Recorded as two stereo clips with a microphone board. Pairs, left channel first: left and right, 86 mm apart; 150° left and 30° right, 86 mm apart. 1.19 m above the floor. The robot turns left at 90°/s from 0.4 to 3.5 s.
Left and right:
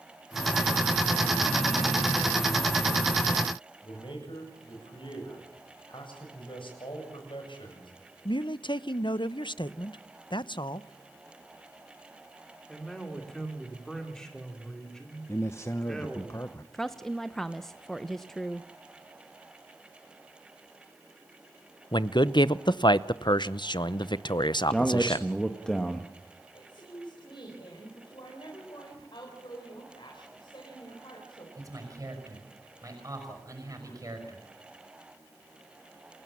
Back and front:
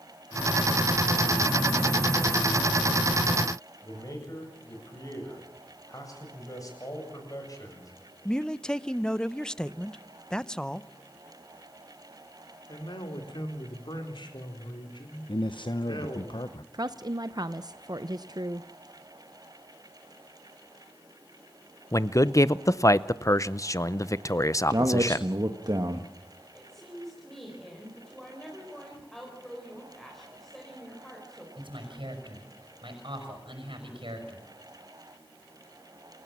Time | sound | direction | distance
3.8 | a man speaking | 105° left | 7.5 m
8.2 | a man speaking | 70° left | 0.6 m
12.7 | a man speaking | 175° left | 3.5 m
15.3 | a man speaking | 145° left | 0.8 m
16.7 | a woman speaking | 5° left | 0.7 m
21.9 | a man speaking | 105° left | 0.7 m
24.7 | a man speaking | 10° left | 1.3 m
26.5 | a woman speaking | 65° left | 4.5 m
31.6 | a man speaking | 40° right | 5.5 m